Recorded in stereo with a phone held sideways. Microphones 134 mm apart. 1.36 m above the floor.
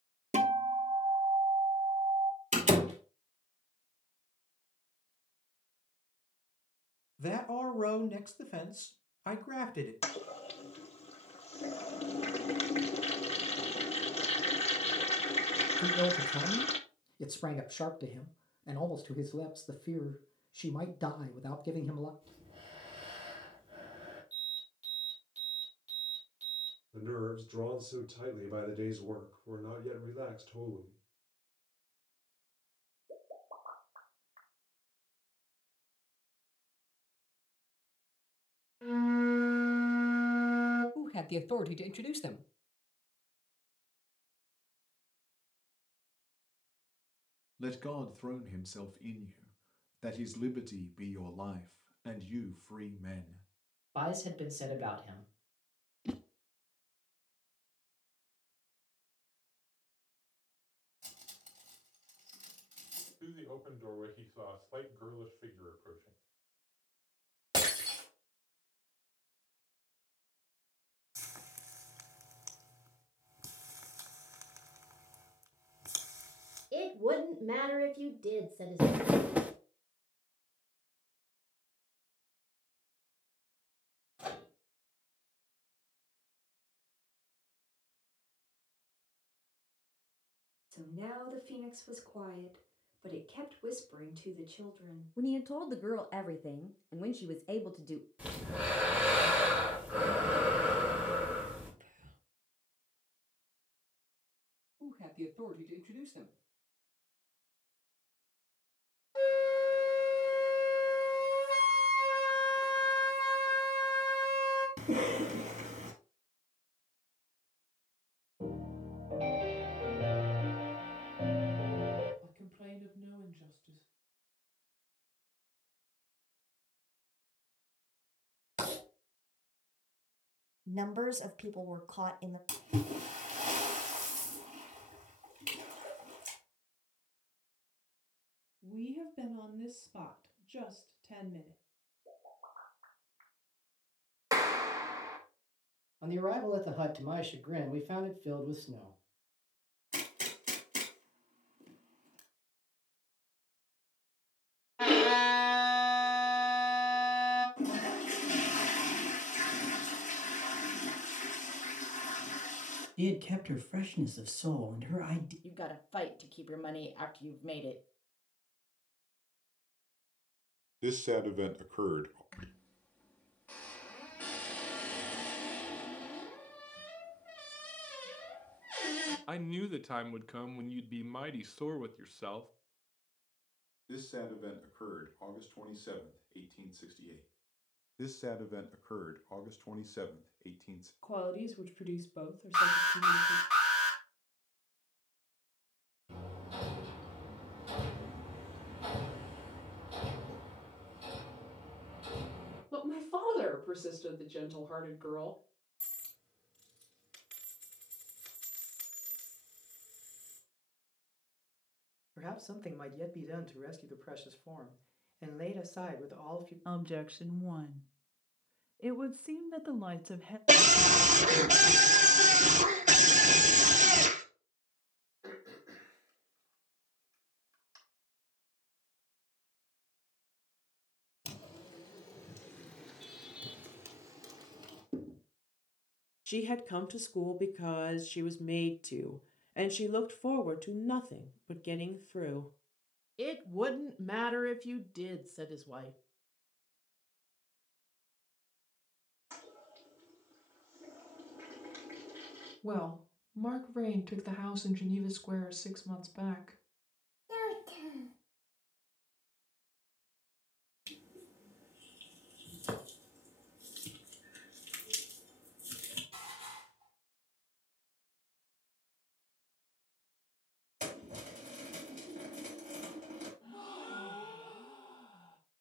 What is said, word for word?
That R row next to the fence, I grafted it. Didn't know what to tell me? It sprang up sharp to him, and almost to his lips, the fear she might die without giving him life. The nerves, drawn so tightly by the day's work, were not yet relaxed wholly. Who had the authority to introduce them? Let God throne himself in you, that his liberty be your life, and you free men. Spies had been said about him. Through the open doorway he saw a slight girlish figure approaching. It wouldn't matter if you did, said his mother. So now the phoenix was quiet, but it kept whispering to the children. When he had told the girl everything, and when she was able to do... Who had the authority to introduce them? Numbers of people were caught in the... We have been on this spot just ten minutes. On the arrival at the hut, to my chagrin, we found it filled with snow. She had kept her freshness of soul and her idea. You've got to fight to keep your money after you've made it. This sad event occurred. I knew the time would come when you'd be mighty sore with yourself. This sad event occurred August twenty-seventh, eighteen sixty-eight. This sad event occurred August twenty-seventh, eighteen sixty-eight. Qualities which produce both are said to communicate. But my father, persisted the gentle-hearted girl. Perhaps something might yet be done to rescue the precious form, and laid aside with all future... Objection one. It would seem that the lights of heaven... She had come to school because she was made to, and she looked forward to nothing but getting through. It wouldn't matter if you did, said his wife. Well, Mark Vrain took the house in Geneva Square six months back.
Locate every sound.
0.3 s a guitar: 60° right (ahead or behind), 0.8 m
2.5 s a door slam: 65° right (ahead or behind), 2 m
7.2 s a man speaking: 75° left (ahead or behind), 1.1 m
10.0 s a toilet flushing: 50° left (ahead or behind), 0.7 m
15.8 s a man speaking: 35° left (ahead or behind), 0.8 m
22.2 s breathing: 45° right (ahead or behind), 5 m
24.3 s an alarm: 60° right (ahead or behind), 5 m
26.9 s a man speaking: 40° right (ahead or behind), 4 m
33.1 s a pop: 75° right (ahead or behind), 1.7 m
38.8 s a flute: 10° left (ahead or behind), 1.3 m
41.0 s a man speaking: 45° left (ahead or behind), 0.7 m
47.6 s a man speaking: centre (ahead or behind), 0.9 m
54.0 s a man speaking: 60° right (ahead or behind), 2.5 m
56.0 s a whoosh: 5° right (ahead or behind), 0.5 m
61.0 s cutlery clinking: 70° right (ahead or behind), 1.6 m
63.2 s a man speaking: 30° right (ahead or behind), 4.5 m
67.5 s breaking glass: 35° right (ahead or behind), 2.5 m
71.2 s frying: 25° right (ahead or behind), 1.1 m
76.7 s a woman speaking: 80° right, 0.8 m
78.8 s crumpling: 10° right (ahead or behind), 0.7 m
84.2 s a microwave: 10° right (ahead or behind), 3 m
90.7 s a woman speaking: 40° right (ahead or behind), 4 m
95.2 s a woman speaking: 20° left (ahead or behind), 0.6 m
98.2 s breathing: 10° right (ahead or behind), 3.5 m
101.8 s whispering: 80° right, 0.6 m
104.8 s a man speaking: 70° right (ahead or behind), 5 m
109.2 s a flute: 35° left (ahead or behind), 2 m
114.8 s a cough: 80° right, 1.5 m
118.4 s a piano: 55° right (ahead or behind), 5.5 m
122.2 s a woman speaking: 85° right, 4 m
128.6 s writing: 75° right (ahead or behind), 4 m
130.7 s a woman speaking: 65° right (ahead or behind), 0.8 m
132.5 s a splash: 75° right (ahead or behind), 3 m
138.6 s a woman speaking: 85° right, 2.5 m
142.1 s a pop: 80° right, 2.5 m
144.3 s a clap: 25° right (ahead or behind), 1.3 m
146.0 s a man speaking: 55° right (ahead or behind), 1.7 m
149.9 s a gunshot: 75° right (ahead or behind), 2.0 m
154.8 s a violin: 10° left (ahead or behind), 3.5 m
157.6 s a toilet flushing: 65° left (ahead or behind), 0.8 m
163.0 s a man speaking: 85° right, 1.6 m
165.4 s a woman speaking: 45° left (ahead or behind), 1.0 m
170.8 s a man speaking: 70° right (ahead or behind), 0.6 m
172.3 s a squeak: 15° left (ahead or behind), 0.9 m
179.3 s a man speaking: 5° right (ahead or behind), 0.5 m
183.9 s a man speaking: 35° left (ahead or behind), 1.9 m
188.0 s a man speaking: 25° left (ahead or behind), 0.6 m
191.0 s a woman speaking: 60° left (ahead or behind), 1.1 m
192.5 s an alarm: 5° right (ahead or behind), 3 m
196.1 s hammering: 50° right (ahead or behind), 5 m
202.7 s a woman speaking: centre (ahead or behind), 3 m
205.8 s a dropped coin: 5° left (ahead or behind), 4 m
212.2 s a man speaking: 5° right (ahead or behind), 1.6 m
216.7 s a woman speaking: 10° right (ahead or behind), 0.7 m
220.5 s a scream: 65° right (ahead or behind), 0.7 m
225.2 s throat clearing: 25° right (ahead or behind), 2 m
231.2 s footsteps: 45° left (ahead or behind), 1.8 m; by 234.8 s 35° right (ahead or behind), 1.9 m
234.9 s a thud: 45° right (ahead or behind), 1.0 m
236.3 s a woman speaking: 70° left (ahead or behind), 0.7 m
243.2 s a woman speaking: centre (ahead or behind), 0.6 m
249.3 s a toilet flushing: 20° right (ahead or behind), 3.5 m
252.6 s a woman speaking: 10° left (ahead or behind), 1.7 m
257.3 s a child speaking: 25° right (ahead or behind), 3 m
260.9 s crushing: 20° right (ahead or behind), 1.9 m
266.1 s dishes clattering: 50° right (ahead or behind), 3.5 m
270.8 s keys jangling: 70° right (ahead or behind), 1.5 m
273.4 s a gasp: 35° left (ahead or behind), 1.9 m